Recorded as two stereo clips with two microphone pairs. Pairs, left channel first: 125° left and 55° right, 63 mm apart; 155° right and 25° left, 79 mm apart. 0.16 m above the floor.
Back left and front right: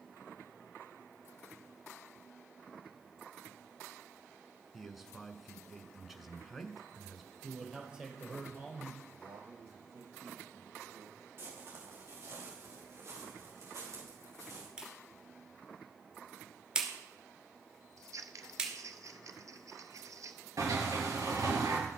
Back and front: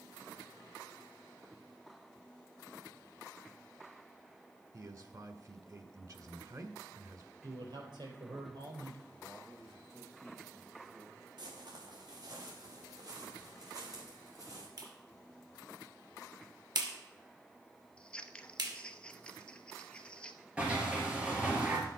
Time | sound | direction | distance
4.7 | a man speaking | 35° left | 1.6 m
7.4 | a man speaking | 25° left | 4.5 m
9.1 | a man speaking | 60° right | 7.5 m
11.4 | footsteps | straight ahead | 4.5 m
14.8 | a clap | 25° left | 2 m
18.0 | scissors | 80° right | 1.0 m
20.6 | a sliding door | 45° right | 3.5 m